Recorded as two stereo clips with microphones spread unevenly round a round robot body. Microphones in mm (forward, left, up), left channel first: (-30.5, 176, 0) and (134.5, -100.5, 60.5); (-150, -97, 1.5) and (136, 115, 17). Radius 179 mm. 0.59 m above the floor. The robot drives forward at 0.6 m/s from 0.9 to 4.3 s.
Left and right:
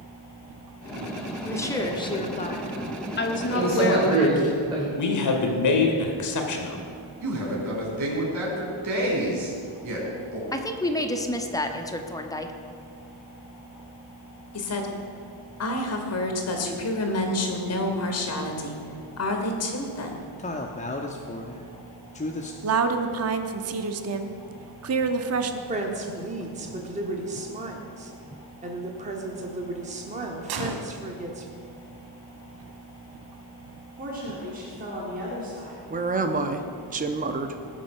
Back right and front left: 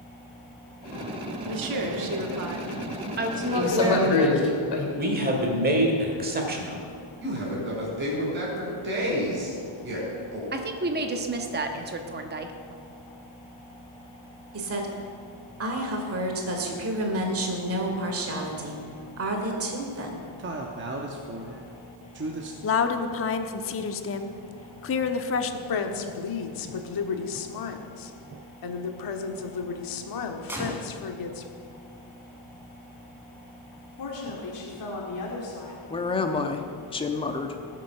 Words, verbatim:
Monsieur, she replied, I was not aware. We have been made an exception of. You haven't done a thing with that for days yet. Oh. I think we may dismiss that, answered Thorndyke. He said, I have heard that superior men show no partiality. Are they too, then? Tile bowed his forehead, drew the... Loud in the pines and cedars dim, clear in the fresh... France bleeds, but liberty smiles. And in the presence of liberty's smile, France forgets her. Fortunately, she fell on the other side. Where am I? Jim muttered.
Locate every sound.
1.4 s a woman speaking: 45° left, 1.7 m; by 4.5 s 125° left, 1.6 m
3.5 s a man speaking: 135° right, 2.5 m; by 4.9 s 140° right, 3 m
5.0 s a man speaking: 100° left, 2.0 m
7.2 s a man speaking: 25° right, 5 m
10.5 s a woman speaking: 75° left, 1.0 m
14.5 s a woman speaking: 85° left, 2 m
20.4 s a man speaking: 80° left, 0.9 m
22.6 s a woman speaking: 105° right, 0.8 m
25.7 s a woman speaking: 135° right, 1.3 m
30.5 s a gunshot: 50° right, 1.5 m
34.0 s a woman speaking: 130° right, 2 m
35.9 s a woman speaking: 110° right, 0.7 m